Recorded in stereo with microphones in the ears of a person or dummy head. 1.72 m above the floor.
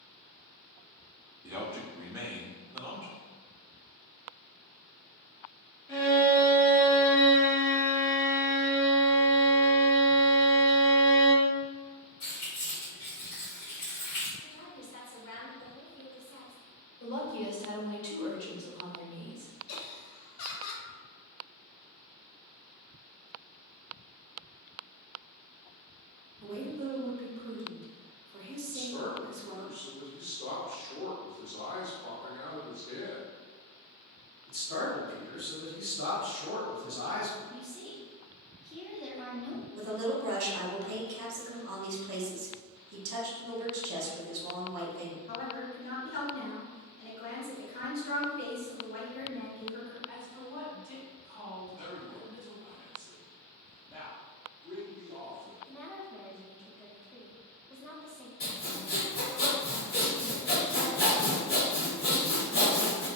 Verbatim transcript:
The object remained an object. The luckiest had only two urchins upon their knees. The way to little would be prudent, for his sake was well. So that he stopped short with his eyes popping out of his head. It startled Peter so that he stopped short with his eyes. You see, here there are no... With a little brush I will paint capsicum on these places. He touched Wilbert's chest with his long white finger. However, it could not be held down. Glance at the kind, strong face of the white-haired man gave her courage. As for what Dick called very little romancing. Now, bring the offer. The matter of marriage in eighteen thirty-three was not the same.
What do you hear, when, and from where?
1.4 s a man speaking: 15° right (ahead or behind), 0.7 m
5.9 s a violin: 20° left (ahead or behind), 1.1 m
12.2 s keys jangling: 45° left (ahead or behind), 1.3 m
14.4 s a woman speaking: 60° left (ahead or behind), 1.3 m
17.0 s a woman speaking: 50° left (ahead or behind), 1.3 m
19.7 s laughter: 75° left (ahead or behind), 0.6 m
26.4 s a woman speaking: 30° right (ahead or behind), 0.6 m
28.6 s a man speaking: 35° left (ahead or behind), 1.0 m
34.5 s a man speaking: 75° left (ahead or behind), 1.3 m
37.5 s a woman speaking: centre (ahead or behind), 0.7 m
39.8 s a woman speaking: 65° right (ahead or behind), 0.7 m
45.3 s a woman speaking: 50° left (ahead or behind), 1.6 m
50.1 s a woman speaking: 10° right (ahead or behind), 1.3 m
51.8 s a man speaking: 5° left (ahead or behind), 1.1 m
55.6 s a woman speaking: centre (ahead or behind), 0.7 m
58.4 s sawing: 45° left (ahead or behind), 1.6 m